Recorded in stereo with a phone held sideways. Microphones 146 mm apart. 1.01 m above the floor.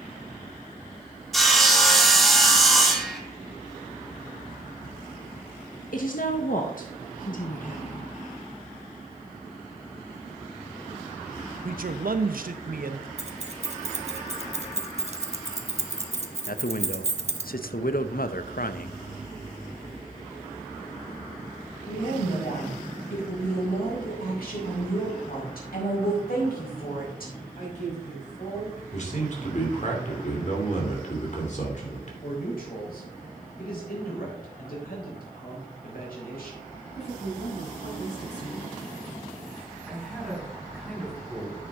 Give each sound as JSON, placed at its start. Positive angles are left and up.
{"t": 1.3, "sound": "sawing", "side_deg": 0, "distance_m": 1.3}
{"t": 5.9, "sound": "a woman speaking", "side_deg": 65, "distance_m": 0.9}
{"t": 11.7, "sound": "a man speaking", "side_deg": -70, "distance_m": 0.7}
{"t": 13.2, "sound": "keys jangling", "side_deg": -45, "distance_m": 0.9}
{"t": 16.5, "sound": "a man speaking", "side_deg": 75, "distance_m": 0.5}
{"t": 21.9, "sound": "a woman speaking", "side_deg": 75, "distance_m": 5.0}
{"t": 27.6, "sound": "a woman speaking", "side_deg": 55, "distance_m": 5.0}
{"t": 28.9, "sound": "a man speaking", "side_deg": 55, "distance_m": 3.0}
{"t": 32.2, "sound": "a man speaking", "side_deg": 75, "distance_m": 4.0}
{"t": 36.9, "sound": "a woman speaking", "side_deg": 55, "distance_m": 5.5}
{"t": 39.9, "sound": "a man speaking", "side_deg": 5, "distance_m": 4.0}